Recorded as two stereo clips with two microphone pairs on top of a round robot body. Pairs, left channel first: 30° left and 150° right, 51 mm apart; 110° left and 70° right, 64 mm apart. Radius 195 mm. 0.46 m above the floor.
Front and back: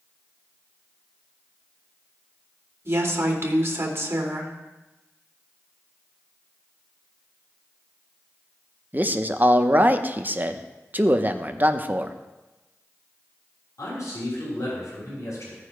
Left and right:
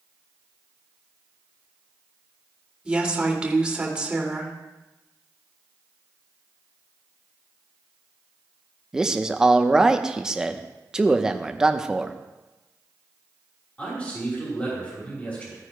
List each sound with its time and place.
2.9 s a woman speaking: 145° right, 2.5 m
8.9 s a man speaking: 145° right, 1.0 m
13.8 s a man speaking: 40° left, 5.5 m